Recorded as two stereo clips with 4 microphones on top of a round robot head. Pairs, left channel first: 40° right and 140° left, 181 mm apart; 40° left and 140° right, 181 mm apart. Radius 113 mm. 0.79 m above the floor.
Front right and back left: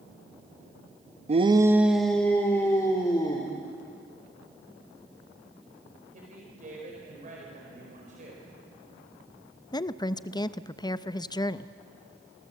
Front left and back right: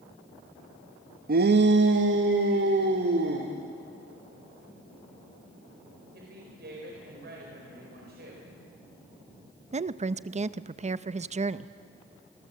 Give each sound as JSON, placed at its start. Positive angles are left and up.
{"t": 1.3, "sound": "a shout", "azimuth_deg": -170, "distance_m": 0.8}
{"t": 6.1, "sound": "a woman speaking", "azimuth_deg": -170, "distance_m": 4.5}
{"t": 9.7, "sound": "a woman speaking", "azimuth_deg": -100, "distance_m": 0.7}